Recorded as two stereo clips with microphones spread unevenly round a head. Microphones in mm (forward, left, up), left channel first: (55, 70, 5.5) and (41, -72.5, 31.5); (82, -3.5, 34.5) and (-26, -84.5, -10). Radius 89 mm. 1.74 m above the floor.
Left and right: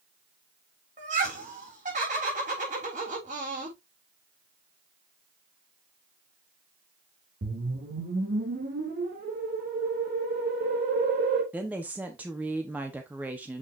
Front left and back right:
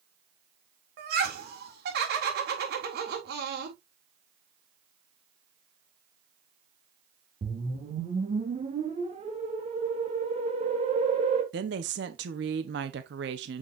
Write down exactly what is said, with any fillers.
Then they sent to read my decoration.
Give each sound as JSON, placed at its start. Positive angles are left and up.
{"t": 1.0, "sound": "laughter", "azimuth_deg": -150, "distance_m": 3.5}
{"t": 7.4, "sound": "a whoosh", "azimuth_deg": -95, "distance_m": 2.5}
{"t": 11.5, "sound": "a woman speaking", "azimuth_deg": -175, "distance_m": 0.9}